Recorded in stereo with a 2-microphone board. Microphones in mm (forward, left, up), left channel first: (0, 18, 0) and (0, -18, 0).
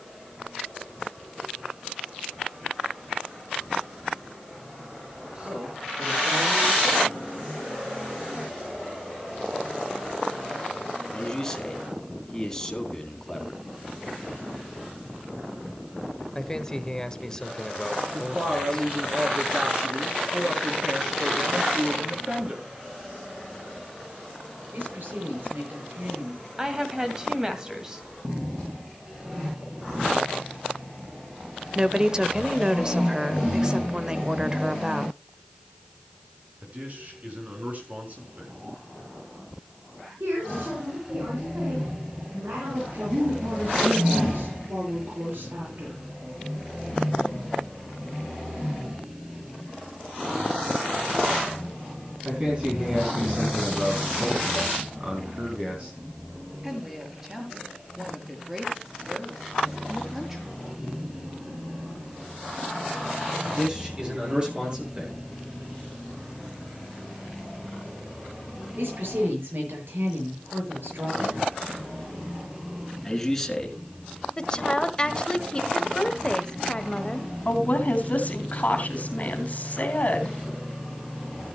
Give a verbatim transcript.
You say he is so good and clever. I fancy he asked me something about the fire losing all the documents corrupted transported and an offender. These proceedings may continue. I have had two masters. Nobody took any notice of her except when they ordered her about. A dish is an unresponsive thing. Here's something we are today. Round having the part of business follow course after. I fancy he asked me something about culture on Kurgast. Henrietta Temple, one of the greatest birds in the country. Dish is an unresponsive thing. These proceedings made D'Artagnan Porthos drop. As you say. The child actually keeps his birthdays, cried Mother. Oh, what has this incautious man said?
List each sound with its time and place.
5.2 s a man speaking: 30° right (ahead or behind), 4.5 m
11.1 s a man speaking: 15° left (ahead or behind), 2.5 m
16.4 s a man speaking: 15° left (ahead or behind), 1.0 m
18.1 s a woman speaking: 40° right (ahead or behind), 3.5 m
24.7 s a woman speaking: 65° right (ahead or behind), 7 m
26.6 s a woman speaking: 20° right (ahead or behind), 2 m
31.8 s a woman speaking: 20° right (ahead or behind), 0.9 m
36.6 s a man speaking: 45° right (ahead or behind), 5 m
40.2 s a woman speaking: 75° right (ahead or behind), 5 m
42.9 s a woman speaking: 75° right (ahead or behind), 5.5 m
52.2 s a man speaking: 35° right (ahead or behind), 3.5 m
56.6 s a woman speaking: 15° right (ahead or behind), 5.5 m
63.4 s a man speaking: 25° right (ahead or behind), 7 m
68.8 s a woman speaking: 75° right (ahead or behind), 6.5 m
73.0 s a man speaking: 5° left (ahead or behind), 3.5 m
74.4 s a woman speaking: 25° left (ahead or behind), 1.2 m
77.5 s a woman speaking: 40° left (ahead or behind), 3 m